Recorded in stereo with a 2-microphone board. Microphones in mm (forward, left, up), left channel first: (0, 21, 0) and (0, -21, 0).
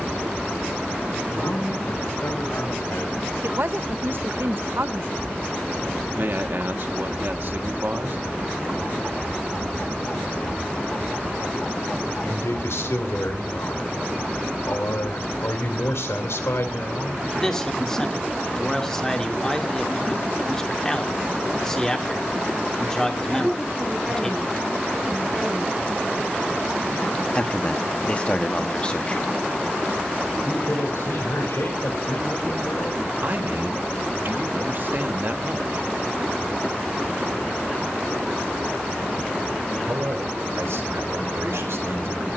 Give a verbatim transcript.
Ich weiß nicht, was müsste ich ihn fragen? May I ask what that signifies? Luke is still there. Are, are you more satisfied now? This he consented. The Royal Society wisely appointed Mister Callan to see after him and jog his memory. After that, they started on their search. I did. Do you understand that much? All right. I see.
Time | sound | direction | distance
1.3 | a man speaking | 85° left | 6.5 m
3.4 | a woman speaking | 55° right (ahead or behind) | 0.9 m
6.2 | a man speaking | 50° right (ahead or behind) | 1.8 m
12.2 | a man speaking | 80° left | 3.5 m
17.3 | a man speaking | 15° left (ahead or behind) | 2.5 m
23.3 | a woman speaking | centre (ahead or behind) | 7 m
27.4 | a man speaking | 30° left (ahead or behind) | 2 m
30.4 | a man speaking | 80° left | 4.5 m
33.2 | a man speaking | 50° right (ahead or behind) | 1.1 m
39.9 | a man speaking | 80° right | 4.5 m